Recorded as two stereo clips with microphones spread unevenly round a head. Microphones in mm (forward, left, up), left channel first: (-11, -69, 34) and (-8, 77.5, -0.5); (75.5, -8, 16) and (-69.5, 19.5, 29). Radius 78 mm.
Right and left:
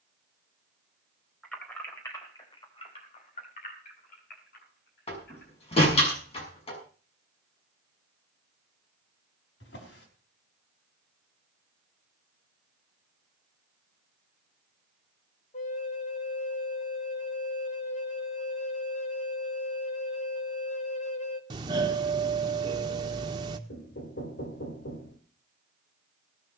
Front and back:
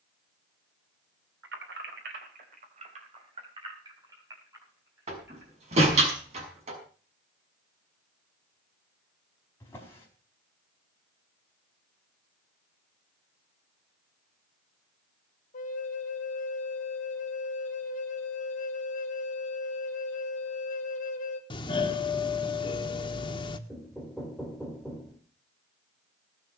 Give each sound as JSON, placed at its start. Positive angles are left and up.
{"t": 1.4, "sound": "keys jangling", "azimuth_deg": -175, "distance_m": 3.5}
{"t": 5.1, "sound": "a door slam", "azimuth_deg": -140, "distance_m": 6.0}
{"t": 9.6, "sound": "a drawer", "azimuth_deg": -90, "distance_m": 4.5}
{"t": 15.5, "sound": "a flute", "azimuth_deg": -45, "distance_m": 1.6}
{"t": 21.5, "sound": "a doorbell", "azimuth_deg": 40, "distance_m": 1.3}
{"t": 23.7, "sound": "knocking", "azimuth_deg": -100, "distance_m": 3.0}